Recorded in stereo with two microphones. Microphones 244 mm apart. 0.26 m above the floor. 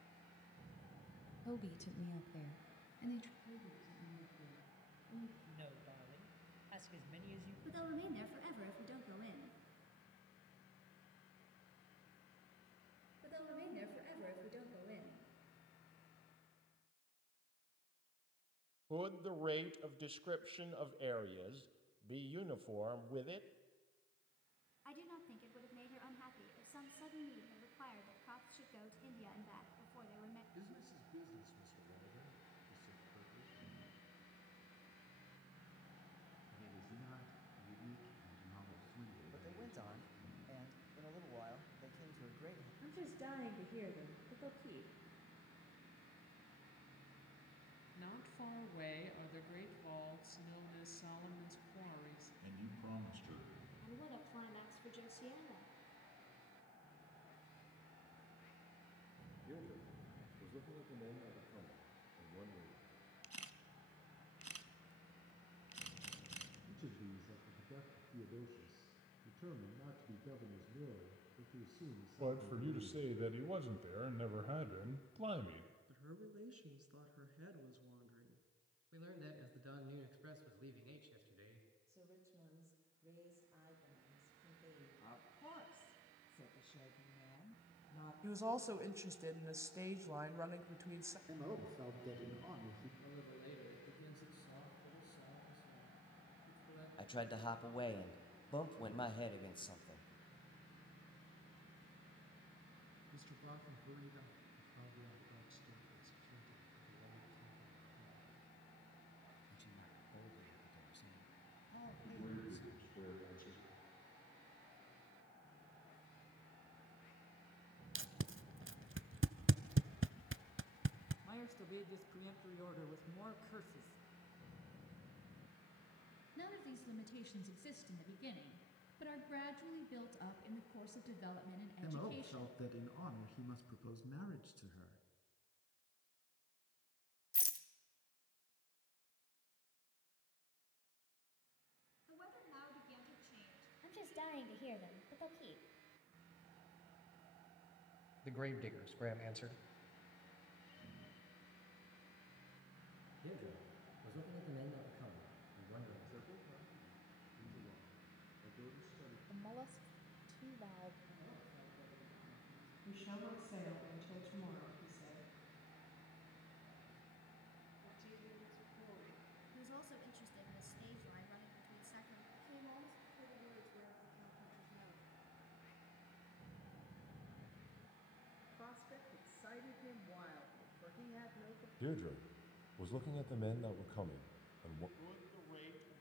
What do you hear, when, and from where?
1.4 s a woman speaking: 15° left (ahead or behind), 1.1 m; by 3.3 s 45° left (ahead or behind), 2 m
3.4 s a woman speaking: 30° left (ahead or behind), 6 m
5.5 s a woman speaking: 30° right (ahead or behind), 1.5 m
7.7 s a woman speaking: 50° right (ahead or behind), 2.5 m
13.2 s a woman speaking: 40° right (ahead or behind), 4 m
18.9 s a man speaking: 20° right (ahead or behind), 1.0 m
24.9 s a woman speaking: 5° left (ahead or behind), 3 m
30.5 s a man speaking: 65° right (ahead or behind), 4.5 m
36.5 s a man speaking: 5° left (ahead or behind), 3 m
39.3 s a man speaking: 15° right (ahead or behind), 1.7 m
42.8 s a woman speaking: 10° right (ahead or behind), 4.5 m
48.0 s a woman speaking: 35° left (ahead or behind), 1.7 m
52.4 s a man speaking: 80° right, 5 m
53.8 s a woman speaking: 20° left (ahead or behind), 3 m
59.5 s a man speaking: 10° right (ahead or behind), 4 m
63.2 s a camera shutter: 60° right (ahead or behind), 0.9 m
66.7 s a man speaking: 15° right (ahead or behind), 3 m
72.2 s a man speaking: 25° right (ahead or behind), 1.2 m
75.9 s a woman speaking: 65° right (ahead or behind), 3.5 m
78.9 s a man speaking: 70° right (ahead or behind), 4 m
81.9 s a woman speaking: 10° right (ahead or behind), 8 m
85.0 s a woman speaking: 20° left (ahead or behind), 2.5 m
88.2 s a woman speaking: 10° right (ahead or behind), 1.6 m
91.3 s a man speaking: 15° right (ahead or behind), 4 m
93.0 s a man speaking: 65° left (ahead or behind), 5.5 m
97.0 s a man speaking: 20° left (ahead or behind), 1.6 m
103.1 s a man speaking: 50° right (ahead or behind), 3 m
109.5 s a man speaking: 45° left (ahead or behind), 1.8 m
112.0 s a man speaking: 35° left (ahead or behind), 7.5 m
118.0 s tape being pulled: 50° right (ahead or behind), 0.6 m
121.2 s a man speaking: 10° left (ahead or behind), 2.5 m
126.4 s a woman speaking: 40° left (ahead or behind), 1.6 m
131.8 s a man speaking: 65° left (ahead or behind), 2.5 m
137.3 s a rattle: 55° left (ahead or behind), 1.1 m
142.1 s a woman speaking: 65° left (ahead or behind), 3 m
143.8 s a woman speaking: 25° left (ahead or behind), 1.7 m
148.2 s a man speaking: 5° left (ahead or behind), 1.8 m
153.2 s a man speaking: 70° right (ahead or behind), 5 m
156.1 s a man speaking: 10° right (ahead or behind), 3 m
159.3 s a woman speaking: 15° right (ahead or behind), 1.0 m
161.1 s a man speaking: 40° right (ahead or behind), 6.5 m
162.8 s a woman speaking: 20° left (ahead or behind), 7.5 m
167.8 s a woman speaking: 65° left (ahead or behind), 8 m
169.5 s a woman speaking: 50° left (ahead or behind), 1.8 m
172.3 s a woman speaking: 45° right (ahead or behind), 4.5 m
178.4 s a woman speaking: 5° left (ahead or behind), 4.5 m
181.8 s a man speaking: 20° left (ahead or behind), 1.3 m
185.0 s a man speaking: 25° left (ahead or behind), 2 m